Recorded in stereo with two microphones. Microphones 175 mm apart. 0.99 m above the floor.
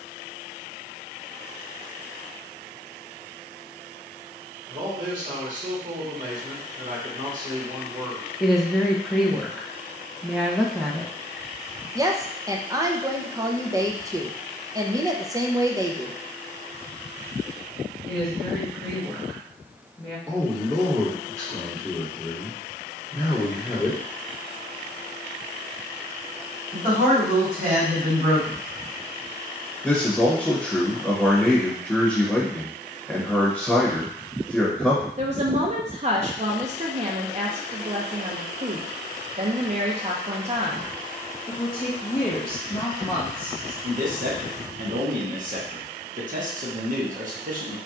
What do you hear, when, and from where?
4.7 s a man speaking: 45° right (ahead or behind), 1.7 m
8.4 s a woman speaking: centre (ahead or behind), 0.6 m
11.9 s a woman speaking: 20° right (ahead or behind), 0.6 m
18.1 s a woman speaking: 5° left (ahead or behind), 1.9 m
20.3 s a man speaking: 10° left (ahead or behind), 2 m
26.7 s a man speaking: 45° right (ahead or behind), 2 m
29.8 s a man speaking: centre (ahead or behind), 1.0 m
35.2 s a woman speaking: 35° right (ahead or behind), 0.5 m
41.5 s a woman speaking: 25° left (ahead or behind), 0.8 m
43.8 s a man speaking: 45° right (ahead or behind), 1.3 m